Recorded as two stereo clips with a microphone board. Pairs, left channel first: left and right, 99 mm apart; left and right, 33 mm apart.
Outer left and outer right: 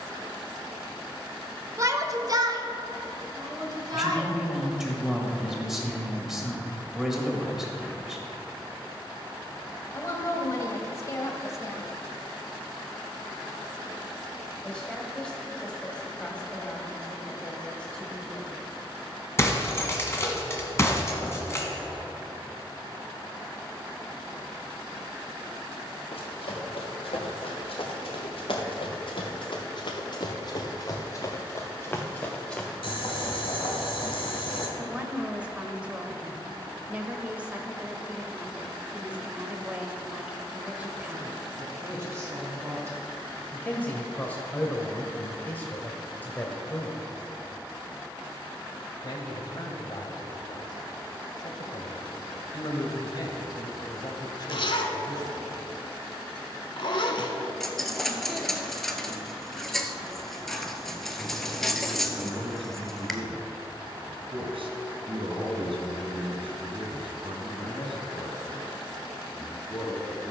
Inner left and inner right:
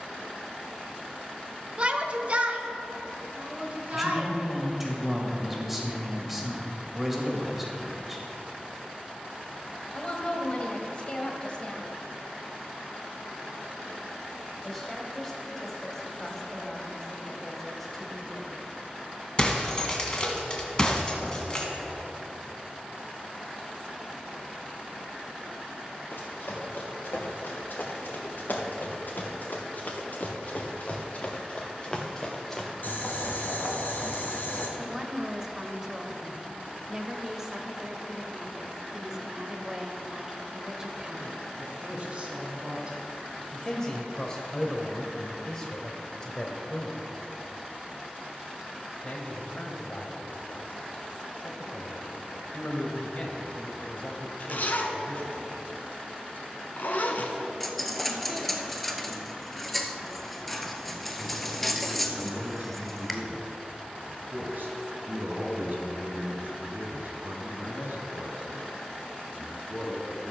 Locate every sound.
1.8 s a shout: 30° right (ahead or behind), 1.0 m; by 4.3 s 45° right (ahead or behind), 3 m
3.9 s a man speaking: 5° right (ahead or behind), 1.8 m
9.9 s a woman speaking: 35° left (ahead or behind), 1.3 m
14.6 s a woman speaking: 10° left (ahead or behind), 2 m
19.4 s breaking glass: 30° left (ahead or behind), 1.8 m
26.1 s running footsteps: 85° left, 3.5 m; by 32.7 s 5° left (ahead or behind), 1.6 m
32.8 s boiling: 65° left (ahead or behind), 1.6 m
34.8 s a woman speaking: 15° right (ahead or behind), 1.1 m
41.6 s a woman speaking: 30° right (ahead or behind), 2 m
43.5 s a man speaking: 20° left (ahead or behind), 1.0 m
49.0 s a man speaking: 45° left (ahead or behind), 1.5 m
54.5 s a zipper: 60° left (ahead or behind), 1.1 m
57.6 s a dropped coin: 5° left (ahead or behind), 0.9 m
62.1 s a man speaking: 70° right (ahead or behind), 3 m
67.5 s a man speaking: 30° left (ahead or behind), 3.5 m